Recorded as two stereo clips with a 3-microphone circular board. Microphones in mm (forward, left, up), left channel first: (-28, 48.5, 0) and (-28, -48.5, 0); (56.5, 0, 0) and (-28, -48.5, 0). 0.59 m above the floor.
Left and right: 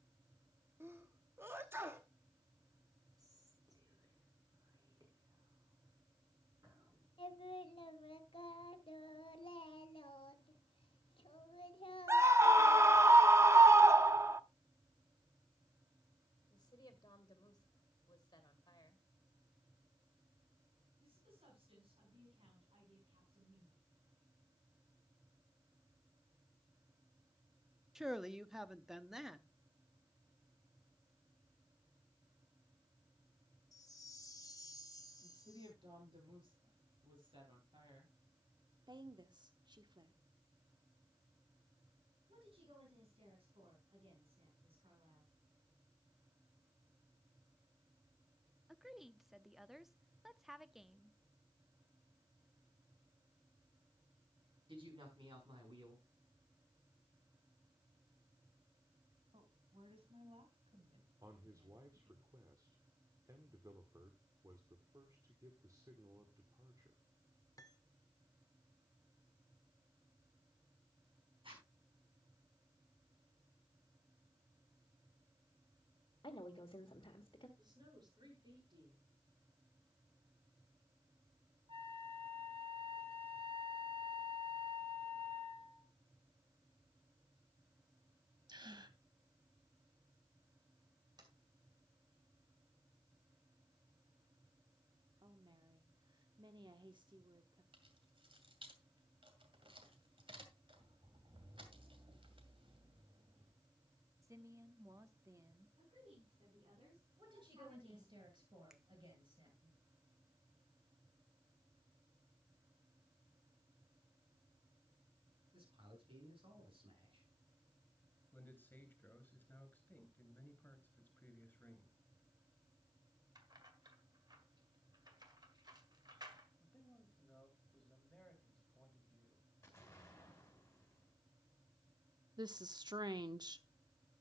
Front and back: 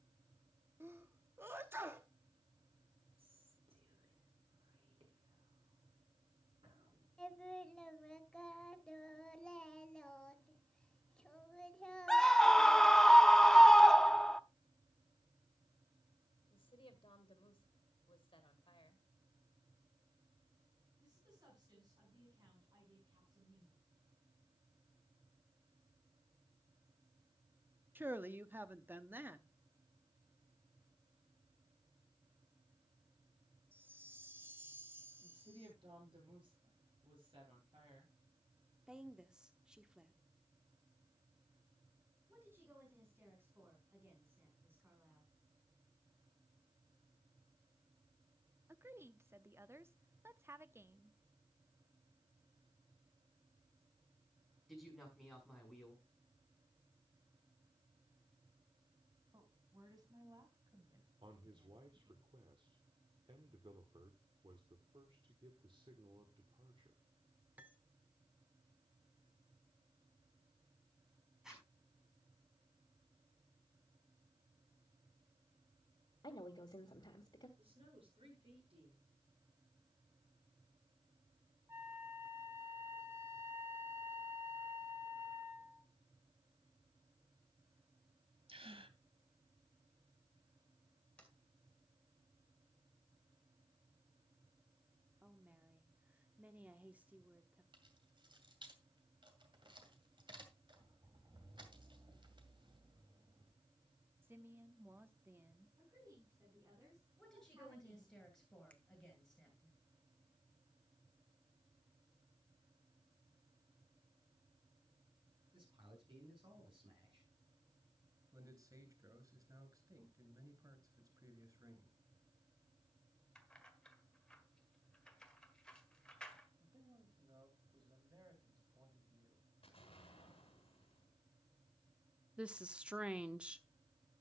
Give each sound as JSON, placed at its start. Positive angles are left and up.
{"t": 0.8, "sound": "a sneeze", "azimuth_deg": -120, "distance_m": 0.9}
{"t": 3.2, "sound": "whispering", "azimuth_deg": -140, "distance_m": 6.5}
{"t": 7.2, "sound": "singing", "azimuth_deg": 115, "distance_m": 1.3}
{"t": 12.1, "sound": "a scream", "azimuth_deg": -50, "distance_m": 0.7}
{"t": 16.5, "sound": "a woman speaking", "azimuth_deg": 50, "distance_m": 2.0}
{"t": 21.0, "sound": "a woman speaking", "azimuth_deg": -110, "distance_m": 6.0}
{"t": 27.9, "sound": "a man speaking", "azimuth_deg": -170, "distance_m": 0.8}
{"t": 33.7, "sound": "a chime", "azimuth_deg": 145, "distance_m": 0.8}
{"t": 35.2, "sound": "a woman speaking", "azimuth_deg": -115, "distance_m": 8.5}
{"t": 38.9, "sound": "a woman speaking", "azimuth_deg": -70, "distance_m": 1.0}
{"t": 42.3, "sound": "a woman speaking", "azimuth_deg": -80, "distance_m": 5.0}
{"t": 48.7, "sound": "a woman speaking", "azimuth_deg": -175, "distance_m": 0.7}
{"t": 54.7, "sound": "a man speaking", "azimuth_deg": -60, "distance_m": 6.0}
{"t": 59.3, "sound": "a woman speaking", "azimuth_deg": -100, "distance_m": 3.5}
{"t": 61.2, "sound": "a man speaking", "azimuth_deg": -135, "distance_m": 1.6}
{"t": 67.6, "sound": "cutlery clinking", "azimuth_deg": 140, "distance_m": 1.1}
{"t": 71.4, "sound": "a zipper", "azimuth_deg": -65, "distance_m": 5.5}
{"t": 76.2, "sound": "a woman speaking", "azimuth_deg": 55, "distance_m": 1.6}
{"t": 77.6, "sound": "a woman speaking", "azimuth_deg": -130, "distance_m": 8.0}
{"t": 81.7, "sound": "a flute", "azimuth_deg": -85, "distance_m": 2.5}
{"t": 88.5, "sound": "a gasp", "azimuth_deg": -130, "distance_m": 1.2}
{"t": 91.2, "sound": "a sliding door", "azimuth_deg": -45, "distance_m": 3.0}
{"t": 95.2, "sound": "a woman speaking", "azimuth_deg": -80, "distance_m": 1.0}
{"t": 97.7, "sound": "keys jangling", "azimuth_deg": -115, "distance_m": 2.0}
{"t": 104.2, "sound": "a woman speaking", "azimuth_deg": -105, "distance_m": 1.3}
{"t": 105.8, "sound": "a woman speaking", "azimuth_deg": -100, "distance_m": 5.5}
{"t": 107.2, "sound": "a woman speaking", "azimuth_deg": -55, "distance_m": 9.0}
{"t": 108.7, "sound": "a finger snap", "azimuth_deg": -20, "distance_m": 1.0}
{"t": 115.5, "sound": "a man speaking", "azimuth_deg": -115, "distance_m": 7.5}
{"t": 118.3, "sound": "a man speaking", "azimuth_deg": 160, "distance_m": 3.5}
{"t": 123.3, "sound": "keys jangling", "azimuth_deg": -50, "distance_m": 1.7}
{"t": 126.6, "sound": "a man speaking", "azimuth_deg": 175, "distance_m": 2.5}
{"t": 129.6, "sound": "an explosion", "azimuth_deg": 25, "distance_m": 3.5}
{"t": 132.4, "sound": "a woman speaking", "azimuth_deg": -75, "distance_m": 0.8}